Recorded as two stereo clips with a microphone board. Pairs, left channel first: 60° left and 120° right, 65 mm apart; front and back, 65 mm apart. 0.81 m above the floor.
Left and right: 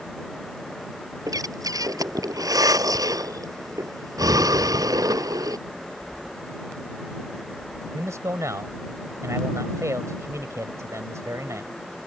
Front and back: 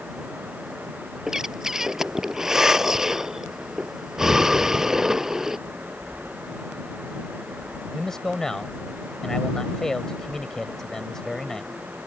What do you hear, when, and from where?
1.3 s breathing: 95° right
7.9 s a man speaking: 80° right